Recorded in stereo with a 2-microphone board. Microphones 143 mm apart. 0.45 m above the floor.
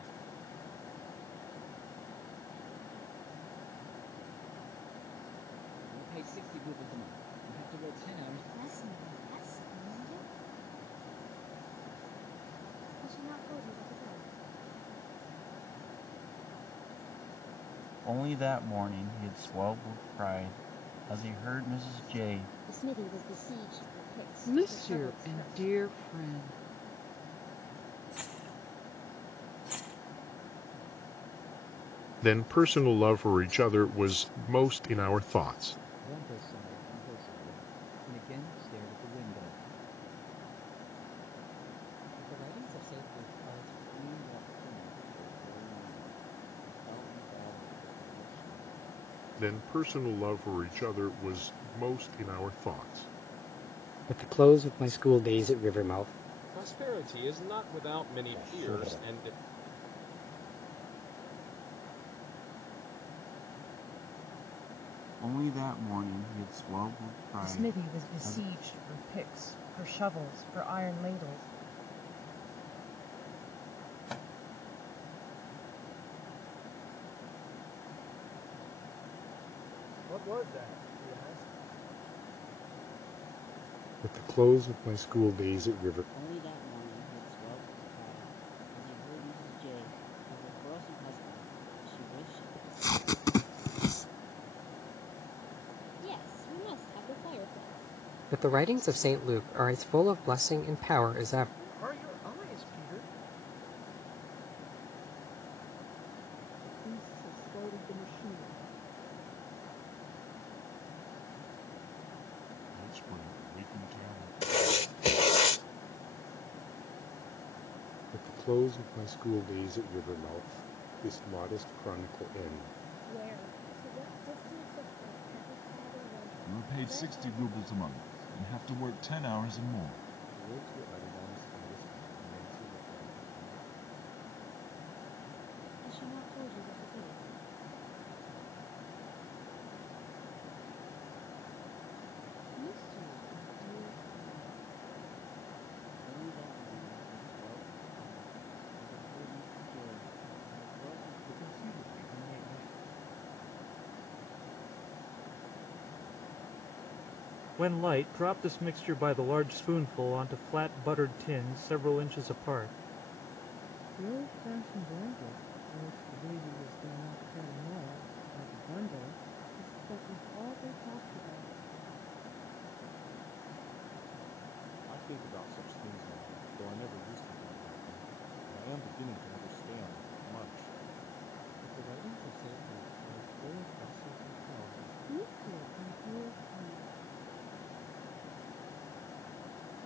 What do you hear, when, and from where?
5.9 s a man speaking: 55° right (ahead or behind)
8.5 s a woman speaking: 65° right (ahead or behind)
13.0 s a woman speaking: 25° right (ahead or behind)
18.1 s a man speaking: 10° right (ahead or behind)
22.7 s a woman speaking: 30° left (ahead or behind)
24.4 s a woman speaking: 5° left (ahead or behind)
28.2 s a rattle: 5° right (ahead or behind)
32.2 s a man speaking: centre (ahead or behind)
36.0 s a man speaking: centre (ahead or behind)
42.2 s a man speaking: 35° right (ahead or behind)
43.9 s a man speaking: 70° left (ahead or behind)
49.4 s a man speaking: 20° right (ahead or behind)
54.1 s a man speaking: 10° left (ahead or behind)
56.5 s a man speaking: 35° right (ahead or behind)
58.3 s a man speaking: 55° right (ahead or behind)
65.2 s a man speaking: 25° right (ahead or behind)
67.4 s a woman speaking: 20° right (ahead or behind)
74.1 s a microwave: centre (ahead or behind)
80.1 s a man speaking: 20° right (ahead or behind)
84.0 s a man speaking: 25° right (ahead or behind)
86.1 s a man speaking: 45° left (ahead or behind)
92.5 s tape being pulled: 25° left (ahead or behind)
96.0 s a woman speaking: 50° left (ahead or behind)
98.3 s a man speaking: 25° right (ahead or behind)
101.6 s a man speaking: centre (ahead or behind)
106.6 s a woman speaking: 35° left (ahead or behind)
112.7 s a man speaking: 60° right (ahead or behind)
114.4 s writing: 50° left (ahead or behind)
118.1 s a man speaking: 30° left (ahead or behind)
123.1 s a woman speaking: 15° right (ahead or behind)
126.5 s a man speaking: 30° left (ahead or behind)
130.4 s a man speaking: 10° left (ahead or behind)
135.8 s a woman speaking: 35° left (ahead or behind)
142.6 s a woman speaking: 35° left (ahead or behind)
146.0 s a man speaking: centre (ahead or behind)
151.3 s a man speaking: 80° left
157.6 s a man speaking: 15° right (ahead or behind)
164.0 s a woman speaking: 10° right (ahead or behind)
169.9 s a woman speaking: 5° right (ahead or behind)
174.9 s a man speaking: 20° left (ahead or behind)
181.6 s a man speaking: 35° right (ahead or behind)
185.1 s a woman speaking: 25° right (ahead or behind)